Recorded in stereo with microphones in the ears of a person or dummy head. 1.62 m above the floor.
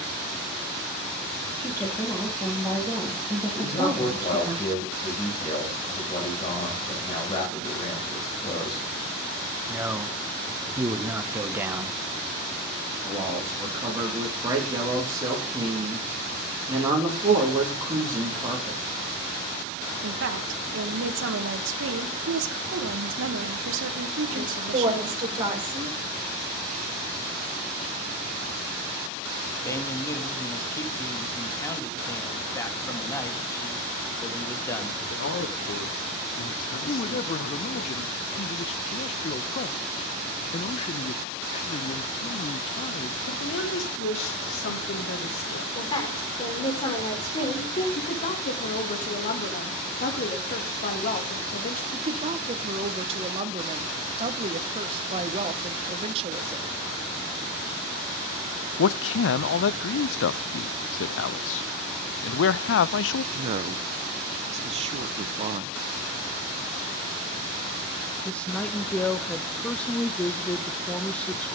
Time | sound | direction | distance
1.6 | a woman speaking | 20° left (ahead or behind) | 3.5 m
3.5 | a man speaking | 30° left (ahead or behind) | 7.5 m
9.7 | a man speaking | 15° right (ahead or behind) | 1.3 m
13.0 | a man speaking | 20° right (ahead or behind) | 3 m
20.0 | a woman speaking | 80° right | 1.9 m
24.3 | a woman speaking | 25° right (ahead or behind) | 6 m
29.6 | a man speaking | 15° left (ahead or behind) | 2.5 m
35.1 | a man speaking | 80° left | 1.0 m
36.9 | a man speaking | 35° left (ahead or behind) | 0.8 m
43.3 | a woman speaking | 80° left | 3 m
45.8 | a woman speaking | 25° left (ahead or behind) | 5 m
48.0 | a woman speaking | 45° left (ahead or behind) | 3 m
51.9 | a woman speaking | 35° right (ahead or behind) | 1.5 m
58.8 | a man speaking | 85° left | 0.6 m
63.3 | a woman speaking | 35° right (ahead or behind) | 0.8 m
68.2 | a woman speaking | 5° left (ahead or behind) | 0.7 m